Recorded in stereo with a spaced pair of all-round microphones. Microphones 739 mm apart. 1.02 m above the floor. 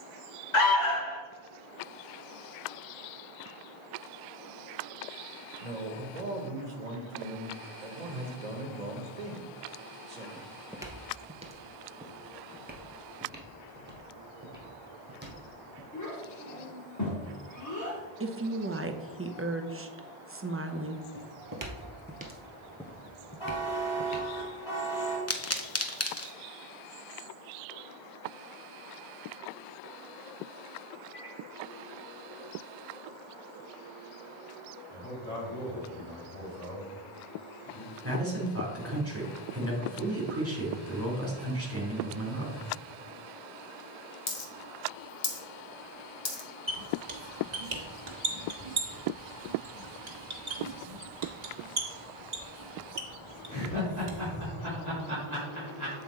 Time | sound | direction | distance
0.5 | an alarm | 70° left (ahead or behind) | 1.2 m
5.6 | a man speaking | 55° right (ahead or behind) | 1.2 m
10.4 | footsteps | centre (ahead or behind) | 1.1 m
15.9 | a child speaking | 25° left (ahead or behind) | 1.4 m
18.2 | a woman speaking | 20° right (ahead or behind) | 0.6 m
21.1 | footsteps | 35° right (ahead or behind) | 1.4 m
23.4 | a buzzer | 35° left (ahead or behind) | 2.5 m
25.3 | a pop | 20° left (ahead or behind) | 0.7 m
31.1 | a microwave | 15° right (ahead or behind) | 2.5 m
34.9 | a man speaking | 55° left (ahead or behind) | 3 m
38.0 | a man speaking | 20° right (ahead or behind) | 2 m
44.3 | a dropped coin | 55° left (ahead or behind) | 1.0 m
46.7 | a squeak | 65° right (ahead or behind) | 1.2 m
53.5 | laughter | 25° left (ahead or behind) | 2.5 m